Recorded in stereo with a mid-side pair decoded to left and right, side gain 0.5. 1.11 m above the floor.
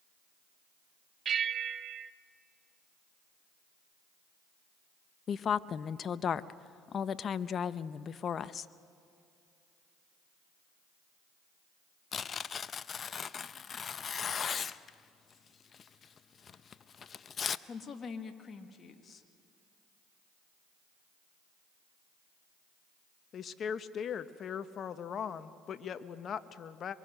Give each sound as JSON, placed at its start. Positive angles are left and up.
{"t": 1.2, "sound": "a bell", "azimuth_deg": -50, "distance_m": 0.6}
{"t": 5.3, "sound": "a woman speaking", "azimuth_deg": 45, "distance_m": 0.7}
{"t": 12.1, "sound": "tearing paper", "azimuth_deg": 40, "distance_m": 0.6}
{"t": 17.7, "sound": "a woman speaking", "azimuth_deg": 45, "distance_m": 2.0}
{"t": 23.3, "sound": "a woman speaking", "azimuth_deg": 50, "distance_m": 1.1}